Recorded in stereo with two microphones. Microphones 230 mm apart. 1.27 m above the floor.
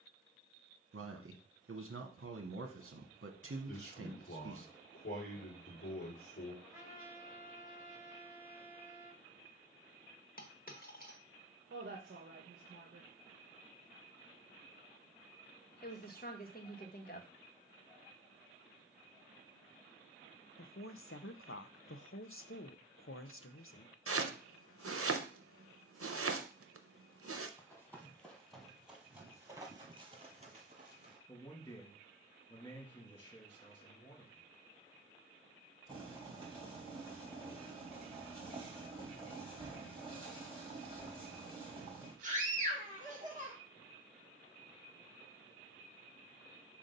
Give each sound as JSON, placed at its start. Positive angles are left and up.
{"t": 0.9, "sound": "a man speaking", "side_deg": -65, "distance_m": 1.2}
{"t": 3.7, "sound": "a man speaking", "side_deg": 45, "distance_m": 3.5}
{"t": 6.6, "sound": "a trumpet", "side_deg": -10, "distance_m": 1.5}
{"t": 10.4, "sound": "a dropped coin", "side_deg": 40, "distance_m": 1.1}
{"t": 11.7, "sound": "a woman speaking", "side_deg": -60, "distance_m": 1.0}
{"t": 15.8, "sound": "a woman speaking", "side_deg": 40, "distance_m": 1.1}
{"t": 20.6, "sound": "a woman speaking", "side_deg": 65, "distance_m": 0.6}
{"t": 24.1, "sound": "chopping", "side_deg": -75, "distance_m": 0.7}
{"t": 27.6, "sound": "running footsteps", "side_deg": 10, "distance_m": 1.9}
{"t": 31.3, "sound": "a man speaking", "side_deg": 20, "distance_m": 2.5}
{"t": 35.9, "sound": "boiling", "side_deg": -20, "distance_m": 3.0}
{"t": 42.2, "sound": "a scream", "side_deg": -35, "distance_m": 1.9}